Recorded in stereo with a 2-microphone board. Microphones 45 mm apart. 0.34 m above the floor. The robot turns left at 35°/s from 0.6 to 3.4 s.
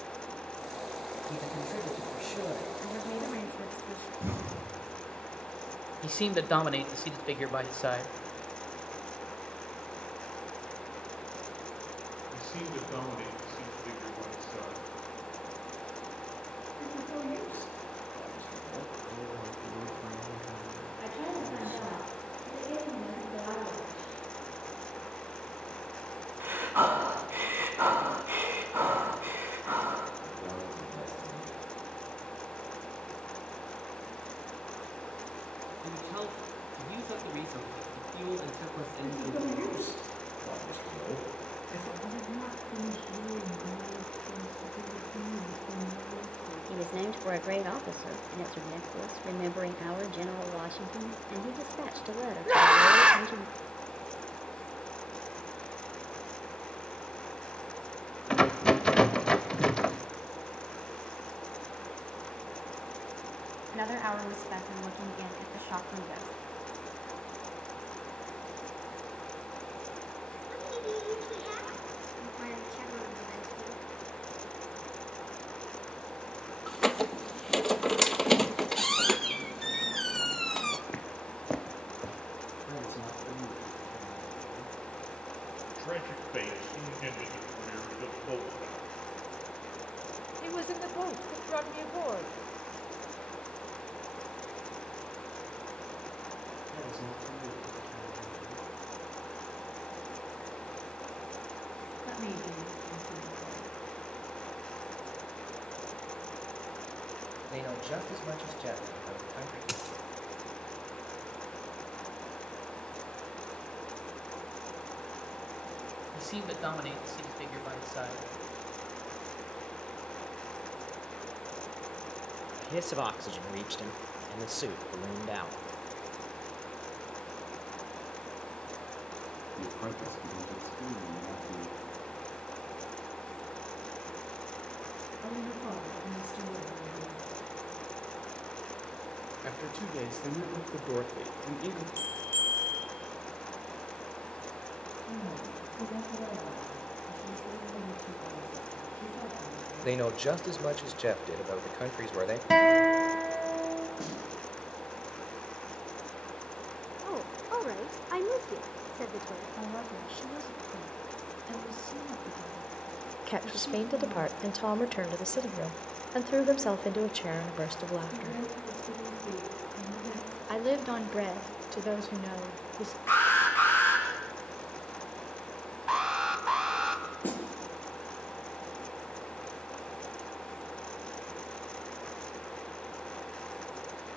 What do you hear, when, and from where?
1.3 s a man speaking: 50° left, 3 m; by 2.7 s straight ahead, 3 m
2.8 s a woman speaking: 65° left (ahead or behind), 4 m; by 4.1 s 45° left (ahead or behind), 4 m
4.2 s an explosion: 70° right (ahead or behind), 3.5 m
6.0 s a man speaking: 30° left (ahead or behind), 1.0 m
12.3 s a man speaking: 25° left (ahead or behind), 6 m
16.8 s a man speaking: 50° left (ahead or behind), 6.5 m
19.0 s a man speaking: 50° right (ahead or behind), 3.5 m
21.0 s a woman speaking: 20° left (ahead or behind), 7 m
26.4 s breathing: 60° right (ahead or behind), 2 m
30.2 s a man speaking: 5° right (ahead or behind), 7.5 m
35.8 s a man speaking: 60° right (ahead or behind), 3.5 m
39.0 s a man speaking: 75° left (ahead or behind), 6.5 m
42.0 s a woman speaking: 50° left (ahead or behind), 3.5 m
46.7 s a woman speaking: 35° right (ahead or behind), 1.0 m
52.5 s a scream: 25° right (ahead or behind), 1.0 m
58.3 s a rattle: 20° left (ahead or behind), 0.7 m
63.7 s a woman speaking: 65° right (ahead or behind), 2 m
70.5 s a woman speaking: 10° right (ahead or behind), 4 m
76.7 s a squeak: 5° left (ahead or behind), 0.7 m
80.9 s footsteps: 45° left (ahead or behind), 1.4 m; by 82.2 s 30° right (ahead or behind), 1.1 m
82.7 s a man speaking: 70° left (ahead or behind), 3 m
85.7 s a man speaking: 30° left (ahead or behind), 6.5 m
90.4 s a woman speaking: 40° left (ahead or behind), 1.3 m
96.7 s a man speaking: 30° right (ahead or behind), 5 m
102.0 s a woman speaking: 50° left (ahead or behind), 5 m
107.5 s a man speaking: 25° right (ahead or behind), 2.5 m
109.7 s a dropped coin: 5° right (ahead or behind), 1.1 m
116.1 s a man speaking: centre (ahead or behind), 2.5 m
122.6 s a man speaking: 5° right (ahead or behind), 0.9 m
129.6 s a man speaking: 65° left (ahead or behind), 3 m
135.2 s a woman speaking: 35° right (ahead or behind), 5 m
139.4 s a man speaking: 25° left (ahead or behind), 1.3 m
142.0 s a bell: 75° left (ahead or behind), 3.5 m
145.1 s a woman speaking: 75° left (ahead or behind), 5.5 m
149.8 s a man speaking: 15° left (ahead or behind), 1.0 m
152.5 s a guitar: 10° right (ahead or behind), 2.5 m
154.0 s a snare drum: 15° right (ahead or behind), 10 m
157.0 s a woman speaking: centre (ahead or behind), 0.8 m
159.6 s a woman speaking: 25° left (ahead or behind), 2.5 m
163.3 s a woman speaking: 20° left (ahead or behind), 0.8 m
168.1 s a woman speaking: 80° left, 8 m
170.5 s a woman speaking: 5° right (ahead or behind), 1.1 m
173.1 s an alarm: 80° left, 7.5 m
175.9 s an alarm: 15° right (ahead or behind), 1.8 m
177.2 s a snare drum: 45° left (ahead or behind), 3.5 m